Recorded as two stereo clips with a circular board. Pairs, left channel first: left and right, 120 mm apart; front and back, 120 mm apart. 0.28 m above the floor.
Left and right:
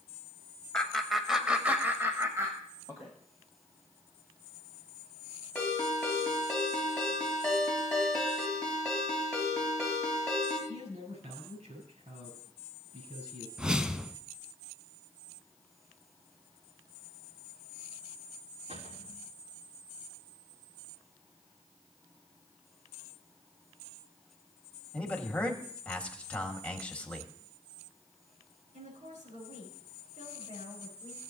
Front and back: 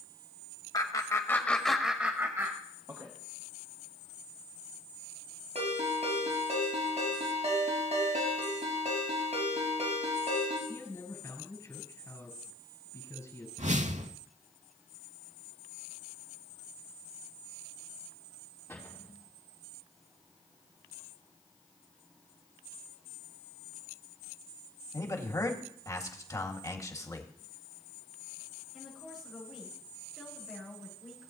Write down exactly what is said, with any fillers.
Okay. He had never founded a church, how, because he had... Anybody heard? Asked Tom anxiously. In the course of a week, filled the barrel with weak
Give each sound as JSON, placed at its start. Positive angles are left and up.
{"t": 0.7, "sound": "laughter", "azimuth_deg": 10, "distance_m": 1.4}
{"t": 5.5, "sound": "a ringtone", "azimuth_deg": 170, "distance_m": 3.5}
{"t": 10.7, "sound": "a man speaking", "azimuth_deg": -65, "distance_m": 6.0}
{"t": 13.6, "sound": "a whoosh", "azimuth_deg": -175, "distance_m": 0.5}
{"t": 18.7, "sound": "a cupboard door", "azimuth_deg": -70, "distance_m": 6.0}
{"t": 24.9, "sound": "a man speaking", "azimuth_deg": 20, "distance_m": 1.4}
{"t": 28.7, "sound": "a woman speaking", "azimuth_deg": -90, "distance_m": 5.5}